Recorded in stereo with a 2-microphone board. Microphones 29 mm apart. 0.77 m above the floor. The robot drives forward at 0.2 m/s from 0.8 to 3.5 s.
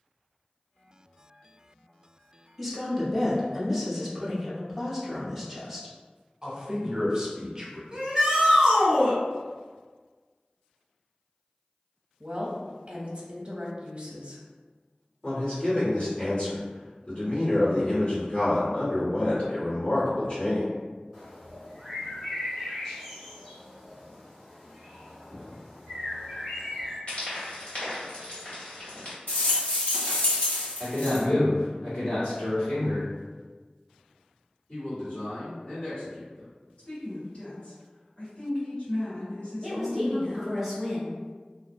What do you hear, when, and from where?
2.6 s a woman speaking: centre (ahead or behind), 0.6 m
6.4 s a man speaking: 25° right (ahead or behind), 0.6 m
7.9 s a shout: 30° right (ahead or behind), 1.0 m
12.2 s a woman speaking: 45° right (ahead or behind), 0.6 m
15.2 s a man speaking: 40° left (ahead or behind), 1.4 m
21.1 s a bird: 10° left (ahead or behind), 1.2 m
27.1 s frying: 45° left (ahead or behind), 1.1 m
29.3 s a rattle: 65° left (ahead or behind), 1.2 m
30.8 s a man speaking: 40° left (ahead or behind), 1.5 m
34.7 s a man speaking: 30° left (ahead or behind), 1.7 m
36.8 s a woman speaking: 50° left (ahead or behind), 1.9 m
39.6 s a woman speaking: 5° right (ahead or behind), 1.5 m